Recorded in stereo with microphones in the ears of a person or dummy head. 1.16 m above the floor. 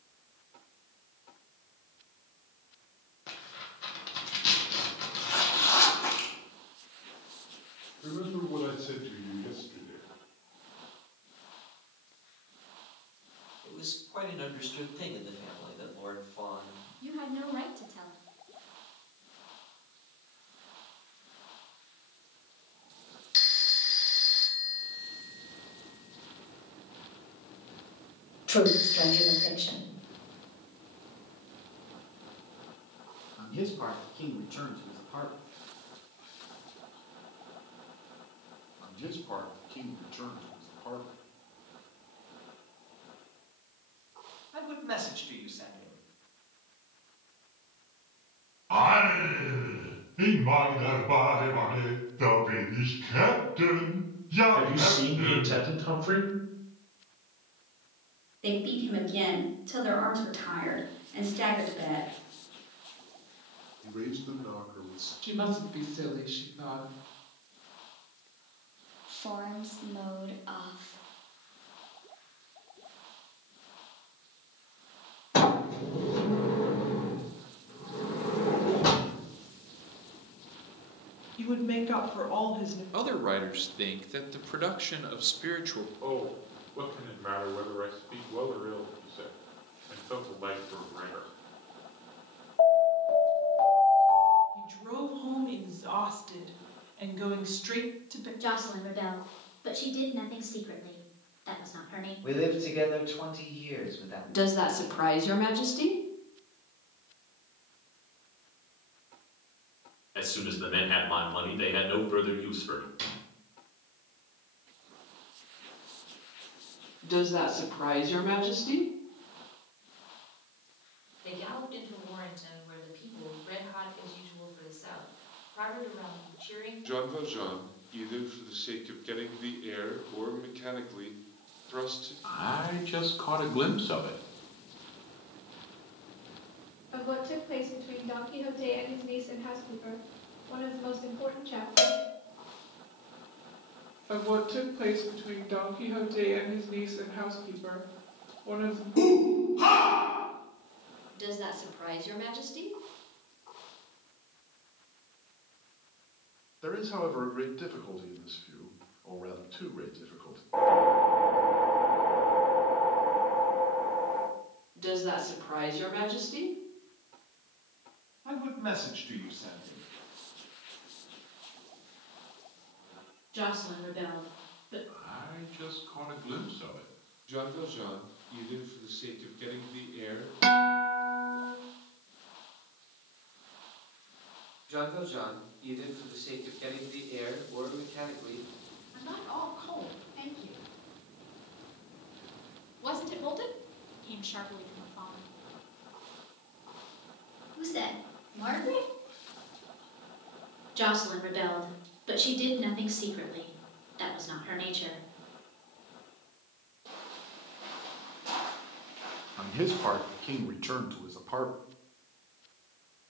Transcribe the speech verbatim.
Remember what I said to you yesterday. It was quite an understood thing in the family that Lord Fawn... You had no right to tell him. Truth is stranger than fiction. On his part, the king returned to his apartment. On his part, the king returned to his apartment. And what message do you send him? The British captain. Have you seen the intendant, Humphrey? They beat him again, till their arms were tired, and staggered to bed. He raised the knocker with... She mustn't be silly, she thought. Forms mode off. He would make up for all his... Other writers think that the production of spiritual... Oh, what can it matter whether I speak well or ill, he said, and felt a light for a writer. He drove home exhausted, and going straight to bed. Jocelyn rebelled, but she did nothing secretly. That was not her name. We lived together twenty years without... Does that surprise your majesty? As soon as the men had my money, they had no further use for me. Does that surprise your majesty? They galloped into Warrington, where the people, red hot as usual for the South, crowded around them, cheering. Jean Valjean, either for the sake of getting the air or mechanically, thrust... I just caught a glimpse of it. Of what took place between Don Quixote and his niece and housekeeper, one of the most important chapters. Of what took place between Don Quixote and his niece and housekeeper, one of the... Ooh, ha! Does that surprise your majesty? There is, however, a great difficulty in this view, or rather two great difficulties. Does that surprise your majesty? And what message do you send him? Jocelyn rebelled, but... I just caught a glimpse of it. Jean Valjean, either for the sake of getting the air... Jean Valjean, either for the sake of getting the air or mechanically... I'm not all cold, thank you. Wasn't it bolted? Came sharply from the fawn. Who said? Margaret? Jocelyn rebelled, but she did nothing secretly. That was not her nature. On his part, the king returned to his apartment.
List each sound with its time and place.
3.3 s tearing paper: 70° left (ahead or behind), 0.9 m
5.3 s a zipper: 15° left (ahead or behind), 1.0 m
8.0 s a man speaking: 45° left (ahead or behind), 1.8 m
13.6 s a man speaking: 75° left (ahead or behind), 2.5 m
17.0 s a woman speaking: 70° right (ahead or behind), 1.1 m
23.3 s a phone ringing: 40° left (ahead or behind), 0.5 m
28.5 s a woman speaking: 70° left (ahead or behind), 2.5 m
33.4 s a man speaking: 75° left (ahead or behind), 1.0 m
38.8 s a man speaking: 30° left (ahead or behind), 0.9 m
44.5 s a man speaking: 60° right (ahead or behind), 1.3 m
48.7 s singing: 40° right (ahead or behind), 1.8 m
54.5 s a man speaking: 65° right (ahead or behind), 2.5 m
58.4 s a woman speaking: 50° right (ahead or behind), 2.5 m
63.8 s a man speaking: 80° right, 2.0 m
65.2 s a woman speaking: 75° right (ahead or behind), 2 m
69.1 s a woman speaking: 30° right (ahead or behind), 0.8 m
75.3 s a sliding door: 85° left, 2 m
81.4 s a woman speaking: 35° left (ahead or behind), 0.9 m
82.9 s a man speaking: 55° right (ahead or behind), 0.6 m
86.0 s a man speaking: 15° right (ahead or behind), 1.1 m
92.6 s an alarm: 75° left (ahead or behind), 1.3 m
94.5 s a woman speaking: 50° right (ahead or behind), 0.9 m
98.4 s a woman speaking: 85° left, 2 m
102.2 s a man speaking: 20° left (ahead or behind), 1.3 m
104.3 s a woman speaking: 75° left (ahead or behind), 0.9 m
110.2 s a man speaking: 75° left (ahead or behind), 2 m
113.0 s a drawer: 65° right (ahead or behind), 2.5 m
117.0 s a woman speaking: 70° left (ahead or behind), 1.5 m
121.2 s a woman speaking: 70° left (ahead or behind), 2.5 m
126.8 s a man speaking: 5° right (ahead or behind), 0.9 m
132.2 s a man speaking: 30° left (ahead or behind), 0.7 m
136.9 s a woman speaking: 60° left (ahead or behind), 2.5 m
141.8 s a cowbell: 65° left (ahead or behind), 1.1 m
144.1 s a woman speaking: 40° right (ahead or behind), 1.1 m
149.0 s a shout: 60° left (ahead or behind), 1.0 m
151.1 s a woman speaking: 50° right (ahead or behind), 1.4 m
156.6 s a man speaking: 5° left (ahead or behind), 1.0 m
160.5 s a whoosh: 5° left (ahead or behind), 0.8 m
164.8 s a woman speaking: 65° right (ahead or behind), 1.5 m
168.2 s a man speaking: 45° right (ahead or behind), 1.6 m
173.3 s a woman speaking: 60° right (ahead or behind), 2 m
174.9 s a man speaking: 55° right (ahead or behind), 1.1 m
177.3 s a man speaking: 45° right (ahead or behind), 1.7 m
180.4 s a guitar: 60° right (ahead or behind), 0.7 m
184.7 s a man speaking: 60° right (ahead or behind), 1.5 m
188.9 s a woman speaking: 80° left, 2.5 m
192.8 s a woman speaking: 50° left (ahead or behind), 0.9 m
197.6 s a woman speaking: 70° left (ahead or behind), 2.5 m
200.8 s a woman speaking: 70° right (ahead or behind), 2 m
206.8 s footsteps: 50° right (ahead or behind), 1.8 m; by 210.4 s 70° right (ahead or behind), 3.5 m
209.4 s a man speaking: 15° right (ahead or behind), 0.5 m